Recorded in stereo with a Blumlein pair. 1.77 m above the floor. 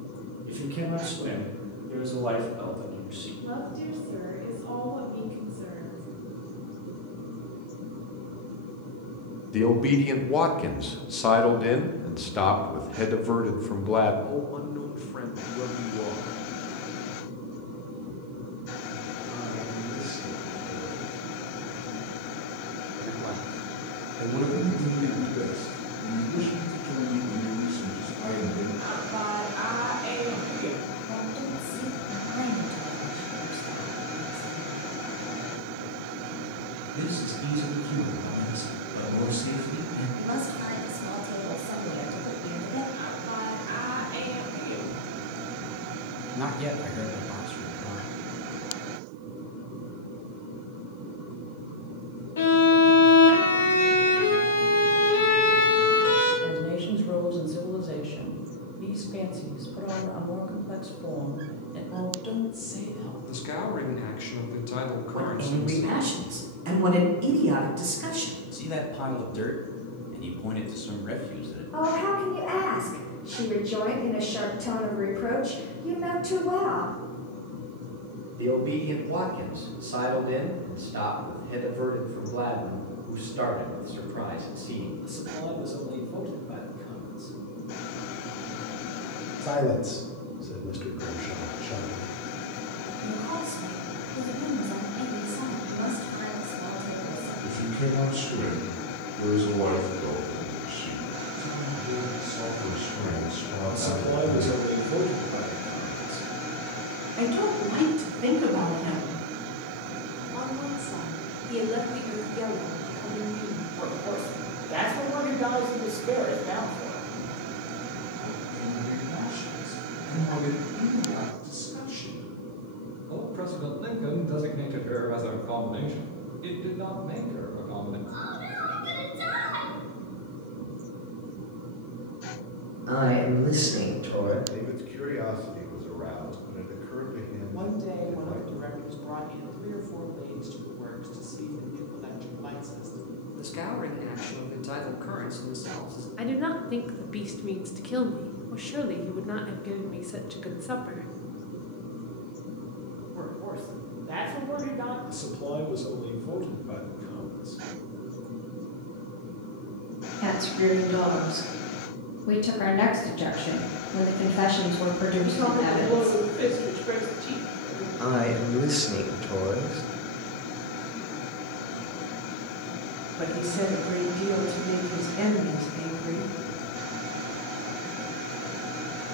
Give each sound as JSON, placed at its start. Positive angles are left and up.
{"t": 0.5, "sound": "a man speaking", "azimuth_deg": -65, "distance_m": 1.0}
{"t": 3.4, "sound": "a woman speaking", "azimuth_deg": -55, "distance_m": 0.6}
{"t": 9.5, "sound": "a man speaking", "azimuth_deg": 20, "distance_m": 0.6}
{"t": 14.2, "sound": "a man speaking", "azimuth_deg": 35, "distance_m": 0.5}
{"t": 19.3, "sound": "a man speaking", "azimuth_deg": -25, "distance_m": 1.1}
{"t": 23.0, "sound": "a man speaking", "azimuth_deg": -50, "distance_m": 0.5}
{"t": 24.3, "sound": "a man speaking", "azimuth_deg": -40, "distance_m": 2.0}
{"t": 28.8, "sound": "a woman speaking", "azimuth_deg": -30, "distance_m": 0.8}
{"t": 31.1, "sound": "a woman speaking", "azimuth_deg": 45, "distance_m": 1.0}
{"t": 36.9, "sound": "a man speaking", "azimuth_deg": -65, "distance_m": 0.7}
{"t": 40.2, "sound": "a woman speaking", "azimuth_deg": -60, "distance_m": 0.7}
{"t": 42.9, "sound": "a woman speaking", "azimuth_deg": -65, "distance_m": 0.7}
{"t": 46.3, "sound": "a man speaking", "azimuth_deg": 0, "distance_m": 0.7}
{"t": 52.4, "sound": "a violin", "azimuth_deg": 65, "distance_m": 0.6}
{"t": 56.4, "sound": "a woman speaking", "azimuth_deg": 15, "distance_m": 1.2}
{"t": 61.9, "sound": "a woman speaking", "azimuth_deg": -5, "distance_m": 1.3}
{"t": 63.2, "sound": "a man speaking", "azimuth_deg": 50, "distance_m": 0.6}
{"t": 65.1, "sound": "a man speaking", "azimuth_deg": -45, "distance_m": 1.0}
{"t": 68.5, "sound": "a man speaking", "azimuth_deg": 35, "distance_m": 1.0}
{"t": 71.7, "sound": "a woman speaking", "azimuth_deg": 5, "distance_m": 1.0}
{"t": 78.4, "sound": "a man speaking", "azimuth_deg": -60, "distance_m": 1.4}
{"t": 85.0, "sound": "a man speaking", "azimuth_deg": -10, "distance_m": 1.2}
{"t": 89.4, "sound": "a man speaking", "azimuth_deg": 10, "distance_m": 1.1}
{"t": 93.0, "sound": "a woman speaking", "azimuth_deg": -60, "distance_m": 1.8}
{"t": 95.7, "sound": "a woman speaking", "azimuth_deg": -65, "distance_m": 0.7}
{"t": 97.4, "sound": "a man speaking", "azimuth_deg": -60, "distance_m": 1.9}
{"t": 101.4, "sound": "a man speaking", "azimuth_deg": 0, "distance_m": 1.8}
{"t": 103.7, "sound": "a man speaking", "azimuth_deg": -55, "distance_m": 0.8}
{"t": 107.2, "sound": "a woman speaking", "azimuth_deg": -40, "distance_m": 1.4}
{"t": 110.3, "sound": "a woman speaking", "azimuth_deg": 5, "distance_m": 1.2}
{"t": 113.8, "sound": "a man speaking", "azimuth_deg": -25, "distance_m": 1.7}
{"t": 118.2, "sound": "a man speaking", "azimuth_deg": -50, "distance_m": 1.1}
{"t": 123.1, "sound": "a man speaking", "azimuth_deg": -50, "distance_m": 1.9}
{"t": 128.1, "sound": "a woman speaking", "azimuth_deg": -60, "distance_m": 1.7}
{"t": 132.9, "sound": "a man speaking", "azimuth_deg": -65, "distance_m": 1.3}
{"t": 134.5, "sound": "a man speaking", "azimuth_deg": 5, "distance_m": 1.2}
{"t": 137.5, "sound": "a woman speaking", "azimuth_deg": -10, "distance_m": 1.4}
{"t": 143.3, "sound": "a man speaking", "azimuth_deg": 45, "distance_m": 0.6}
{"t": 146.2, "sound": "a woman speaking", "azimuth_deg": 5, "distance_m": 0.6}
{"t": 153.2, "sound": "a man speaking", "azimuth_deg": -40, "distance_m": 0.6}
{"t": 155.1, "sound": "a man speaking", "azimuth_deg": 20, "distance_m": 1.1}
{"t": 160.2, "sound": "a woman speaking", "azimuth_deg": -35, "distance_m": 1.8}
{"t": 162.3, "sound": "a woman speaking", "azimuth_deg": 45, "distance_m": 0.6}
{"t": 165.2, "sound": "a woman speaking", "azimuth_deg": -50, "distance_m": 1.7}
{"t": 168.0, "sound": "a man speaking", "azimuth_deg": -5, "distance_m": 0.6}
{"t": 173.2, "sound": "a woman speaking", "azimuth_deg": 5, "distance_m": 1.5}